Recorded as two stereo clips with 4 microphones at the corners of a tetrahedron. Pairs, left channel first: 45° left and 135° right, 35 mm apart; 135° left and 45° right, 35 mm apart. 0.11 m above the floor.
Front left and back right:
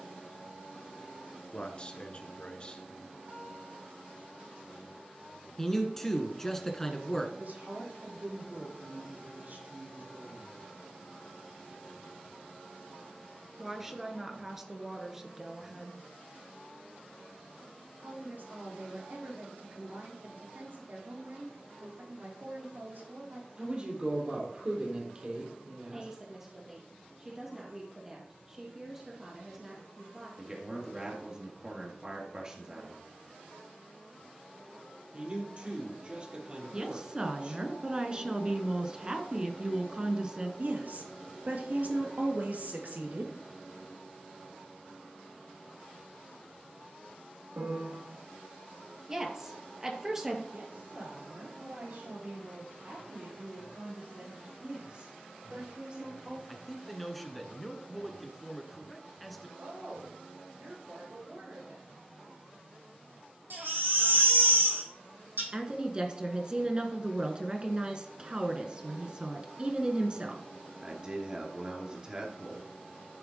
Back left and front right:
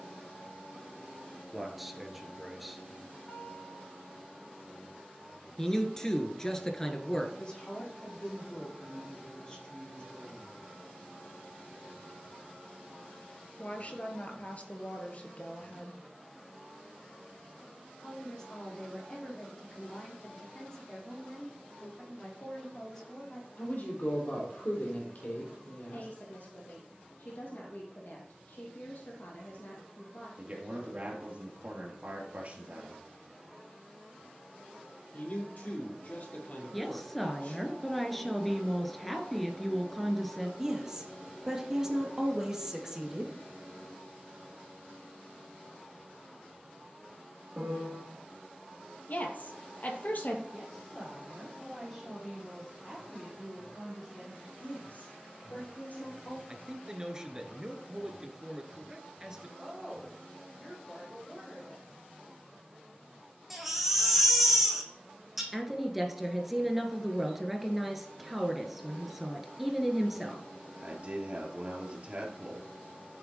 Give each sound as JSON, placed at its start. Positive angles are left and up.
{"t": 1.5, "sound": "a man speaking", "azimuth_deg": 35, "distance_m": 1.3}
{"t": 3.3, "sound": "a guitar", "azimuth_deg": -165, "distance_m": 4.5}
{"t": 5.6, "sound": "a man speaking", "azimuth_deg": 95, "distance_m": 1.2}
{"t": 7.4, "sound": "a woman speaking", "azimuth_deg": -160, "distance_m": 4.5}
{"t": 13.6, "sound": "a woman speaking", "azimuth_deg": 150, "distance_m": 1.4}
{"t": 18.0, "sound": "a woman speaking", "azimuth_deg": -155, "distance_m": 5.0}
{"t": 23.6, "sound": "a woman speaking", "azimuth_deg": 165, "distance_m": 3.5}
{"t": 25.9, "sound": "a woman speaking", "azimuth_deg": 150, "distance_m": 2.5}
{"t": 30.4, "sound": "a man speaking", "azimuth_deg": -75, "distance_m": 2.0}
{"t": 35.1, "sound": "a man speaking", "azimuth_deg": 170, "distance_m": 3.5}
{"t": 36.7, "sound": "a woman speaking", "azimuth_deg": -145, "distance_m": 1.1}
{"t": 40.6, "sound": "a woman speaking", "azimuth_deg": -115, "distance_m": 2.5}
{"t": 47.6, "sound": "a piano", "azimuth_deg": -120, "distance_m": 4.0}
{"t": 49.1, "sound": "a woman speaking", "azimuth_deg": 150, "distance_m": 2.0}
{"t": 50.5, "sound": "a woman speaking", "azimuth_deg": -140, "distance_m": 4.5}
{"t": 54.6, "sound": "a woman speaking", "azimuth_deg": 170, "distance_m": 4.5}
{"t": 56.5, "sound": "a man speaking", "azimuth_deg": -40, "distance_m": 1.1}
{"t": 59.6, "sound": "a woman speaking", "azimuth_deg": -140, "distance_m": 5.5}
{"t": 63.5, "sound": "a baby crying", "azimuth_deg": -130, "distance_m": 2.0}
{"t": 65.5, "sound": "a woman speaking", "azimuth_deg": -125, "distance_m": 1.3}
{"t": 70.8, "sound": "a man speaking", "azimuth_deg": -80, "distance_m": 2.5}